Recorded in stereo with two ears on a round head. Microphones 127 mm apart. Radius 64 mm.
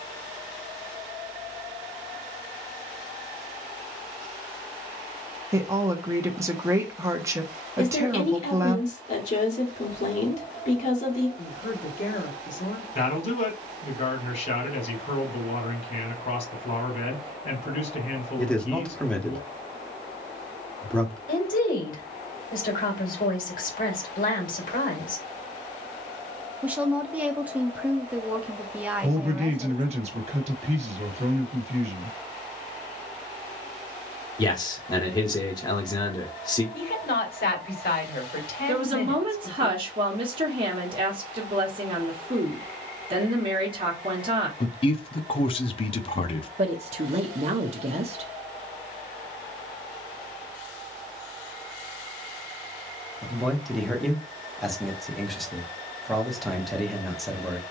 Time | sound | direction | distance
5.5 | a woman speaking | 20° right (ahead or behind) | 0.7 m
7.8 | a woman speaking | 55° left (ahead or behind) | 2.0 m
11.4 | a woman speaking | 60° left (ahead or behind) | 1.1 m
12.9 | a man speaking | 45° left (ahead or behind) | 1.9 m
18.4 | a man speaking | 5° left (ahead or behind) | 1.0 m
21.3 | a woman speaking | 65° left (ahead or behind) | 2 m
26.6 | a woman speaking | 10° right (ahead or behind) | 0.5 m
29.0 | a man speaking | 50° right (ahead or behind) | 1.5 m
34.4 | a man speaking | 30° left (ahead or behind) | 1.3 m
36.7 | a woman speaking | 70° left (ahead or behind) | 2.0 m
38.7 | a woman speaking | 35° right (ahead or behind) | 1.3 m
44.6 | a man speaking | 40° left (ahead or behind) | 0.6 m
46.6 | a woman speaking | 45° right (ahead or behind) | 0.7 m
53.2 | a man speaking | centre (ahead or behind) | 1.1 m